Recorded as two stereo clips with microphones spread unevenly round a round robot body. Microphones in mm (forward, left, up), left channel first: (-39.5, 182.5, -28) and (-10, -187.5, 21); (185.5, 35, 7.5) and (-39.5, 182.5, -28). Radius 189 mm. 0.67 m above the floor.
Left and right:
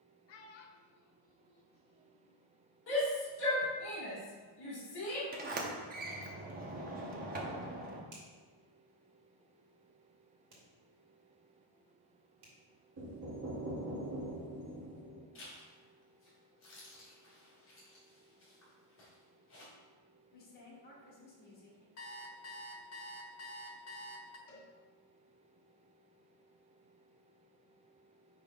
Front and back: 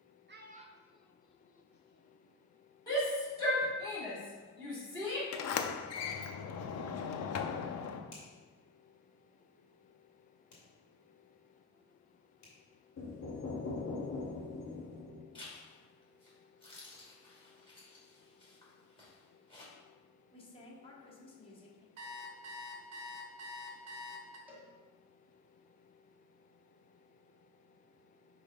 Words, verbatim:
Mister Penis, you see? We sang our Christmas music.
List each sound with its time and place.
0.3 s a child speaking: 100° left, 0.9 m; by 2.2 s 10° left, 1.4 m
2.9 s a shout: 45° left, 2.5 m
5.3 s a sliding door: 15° right, 0.6 m
8.1 s a finger snap: 55° right, 2.5 m
13.0 s knocking: 45° right, 1.0 m
15.3 s a zipper: 40° left, 2.5 m
20.3 s a woman speaking: 40° left, 1.6 m
22.0 s an alarm clock: 140° left, 0.8 m
24.5 s a cowbell: 60° left, 1.7 m